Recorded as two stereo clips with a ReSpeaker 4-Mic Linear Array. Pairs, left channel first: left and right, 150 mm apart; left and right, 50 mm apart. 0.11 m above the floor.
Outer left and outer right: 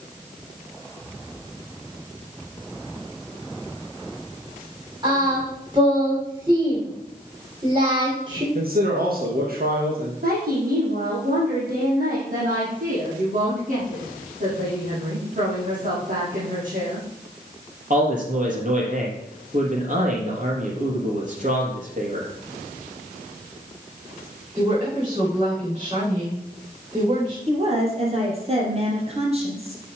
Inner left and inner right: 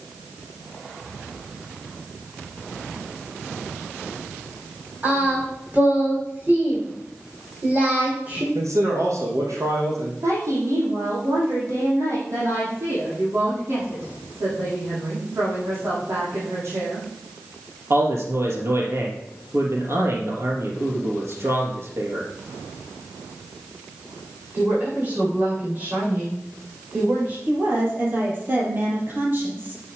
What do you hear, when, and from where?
5.0 s singing: 30° right (ahead or behind), 7.5 m
8.6 s a man speaking: 70° right (ahead or behind), 4 m
10.2 s a woman speaking: 65° right (ahead or behind), 5 m
12.3 s a woman speaking: 55° right (ahead or behind), 5.5 m
17.9 s a man speaking: 55° right (ahead or behind), 3.5 m
24.6 s a woman speaking: 25° right (ahead or behind), 7.5 m
27.5 s a woman speaking: 40° right (ahead or behind), 3.5 m